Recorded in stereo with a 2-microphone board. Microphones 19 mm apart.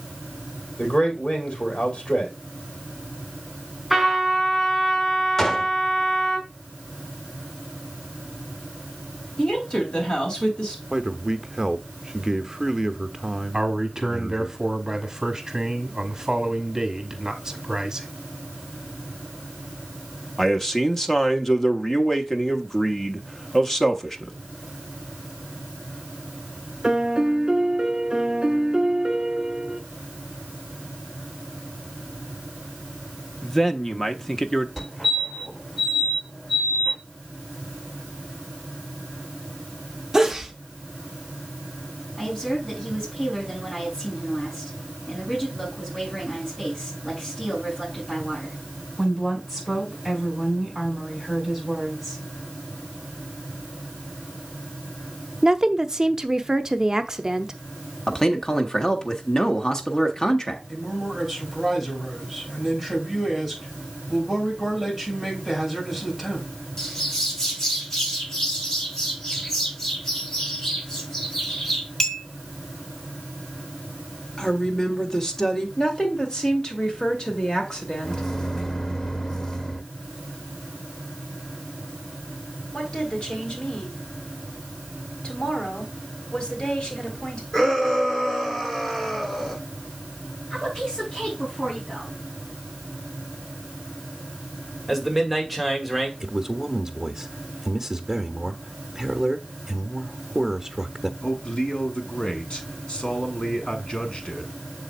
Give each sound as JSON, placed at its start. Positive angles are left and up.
{"t": 0.8, "sound": "a man speaking", "side_deg": 60, "distance_m": 2.5}
{"t": 3.9, "sound": "a trumpet", "side_deg": -5, "distance_m": 5.0}
{"t": 5.4, "sound": "a gunshot", "side_deg": 25, "distance_m": 1.1}
{"t": 9.4, "sound": "a woman speaking", "side_deg": 45, "distance_m": 3.0}
{"t": 10.9, "sound": "a man speaking", "side_deg": -20, "distance_m": 0.7}
{"t": 13.5, "sound": "a man speaking", "side_deg": -20, "distance_m": 1.2}
{"t": 20.4, "sound": "a man speaking", "side_deg": 25, "distance_m": 0.8}
{"t": 26.8, "sound": "a piano", "side_deg": -30, "distance_m": 1.4}
{"t": 33.4, "sound": "a man speaking", "side_deg": 25, "distance_m": 0.7}
{"t": 34.8, "sound": "a fire alarm", "side_deg": 20, "distance_m": 6.0}
{"t": 40.1, "sound": "a sneeze", "side_deg": -15, "distance_m": 0.8}
{"t": 42.2, "sound": "a woman speaking", "side_deg": 20, "distance_m": 5.0}
{"t": 49.0, "sound": "a woman speaking", "side_deg": 15, "distance_m": 4.5}
{"t": 55.4, "sound": "a woman speaking", "side_deg": -25, "distance_m": 0.6}
{"t": 58.1, "sound": "a man speaking", "side_deg": 35, "distance_m": 1.1}
{"t": 60.7, "sound": "a man speaking", "side_deg": 5, "distance_m": 4.5}
{"t": 66.8, "sound": "a bird", "side_deg": 25, "distance_m": 2.0}
{"t": 72.0, "sound": "a clink", "side_deg": 20, "distance_m": 1.8}
{"t": 74.4, "sound": "a woman speaking", "side_deg": 35, "distance_m": 1.5}
{"t": 75.8, "sound": "a woman speaking", "side_deg": 40, "distance_m": 2.0}
{"t": 78.0, "sound": "a microwave", "side_deg": 30, "distance_m": 0.9}
{"t": 82.7, "sound": "a woman speaking", "side_deg": 50, "distance_m": 3.5}
{"t": 87.5, "sound": "a shout", "side_deg": 20, "distance_m": 5.5}
{"t": 90.5, "sound": "a woman speaking", "side_deg": 30, "distance_m": 4.0}
{"t": 94.9, "sound": "a man speaking", "side_deg": 5, "distance_m": 1.6}
{"t": 96.2, "sound": "a man speaking", "side_deg": -20, "distance_m": 0.7}
{"t": 101.2, "sound": "a man speaking", "side_deg": 50, "distance_m": 1.7}